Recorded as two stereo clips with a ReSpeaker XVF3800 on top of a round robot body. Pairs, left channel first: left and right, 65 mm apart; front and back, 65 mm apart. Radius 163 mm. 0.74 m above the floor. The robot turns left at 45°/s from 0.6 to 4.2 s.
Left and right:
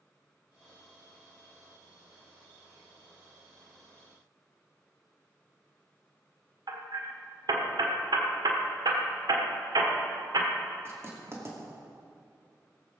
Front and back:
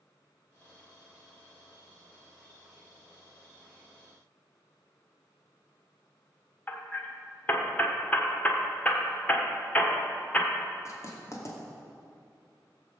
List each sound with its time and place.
6.7 s hammering: 70° right, 1.7 m
10.8 s writing: 40° right, 2.5 m